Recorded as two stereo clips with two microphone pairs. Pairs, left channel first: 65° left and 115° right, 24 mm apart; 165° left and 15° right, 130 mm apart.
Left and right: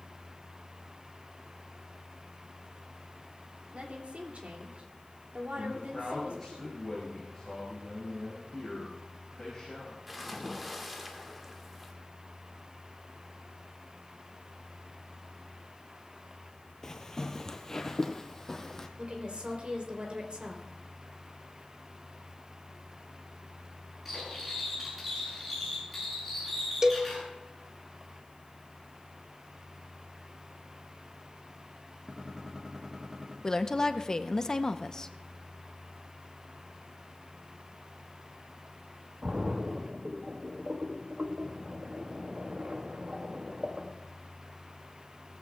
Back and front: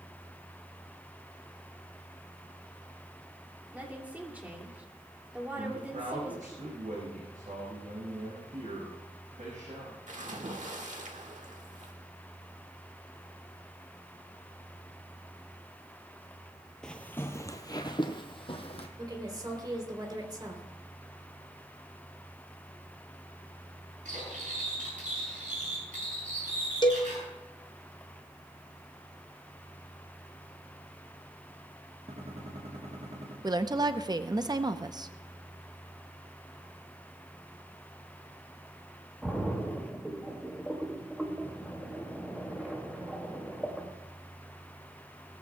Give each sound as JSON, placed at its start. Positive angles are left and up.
{"t": 3.7, "sound": "a woman speaking", "azimuth_deg": -90, "distance_m": 2.5}
{"t": 5.5, "sound": "a man speaking", "azimuth_deg": -20, "distance_m": 6.0}
{"t": 10.1, "sound": "a splash", "azimuth_deg": -25, "distance_m": 1.4}
{"t": 16.8, "sound": "footsteps", "azimuth_deg": 90, "distance_m": 1.0}
{"t": 19.0, "sound": "a woman speaking", "azimuth_deg": -70, "distance_m": 3.0}
{"t": 24.1, "sound": "cutlery clinking", "azimuth_deg": -25, "distance_m": 7.0}
{"t": 26.8, "sound": "a cowbell", "azimuth_deg": -165, "distance_m": 0.6}
{"t": 32.1, "sound": "a gunshot", "azimuth_deg": -50, "distance_m": 3.5}
{"t": 33.4, "sound": "a woman speaking", "azimuth_deg": 20, "distance_m": 0.6}
{"t": 39.2, "sound": "a splash", "azimuth_deg": -100, "distance_m": 2.0}